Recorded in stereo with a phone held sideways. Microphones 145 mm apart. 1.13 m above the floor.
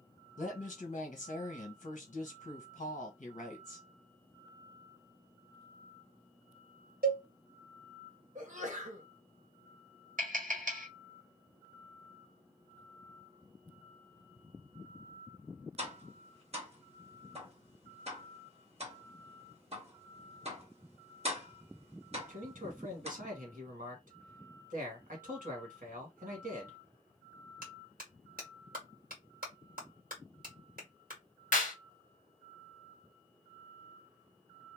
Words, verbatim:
Let Mister Mangasarian first disprove Paul, he writes. Turning to a friend beside him, he remarked, "There, I told you I would fail, and I did."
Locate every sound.
0.4 s a woman speaking: 55° left (ahead or behind), 1.2 m
7.0 s a cowbell: 85° right, 0.5 m
8.3 s a sneeze: 60° right (ahead or behind), 1.2 m
10.2 s tapping: 65° right (ahead or behind), 1.3 m
15.8 s tapping: 45° right (ahead or behind), 1.1 m
22.3 s a man speaking: 65° right (ahead or behind), 1.6 m
27.6 s a clap: 75° right (ahead or behind), 1.4 m
31.5 s a clap: 60° left (ahead or behind), 0.9 m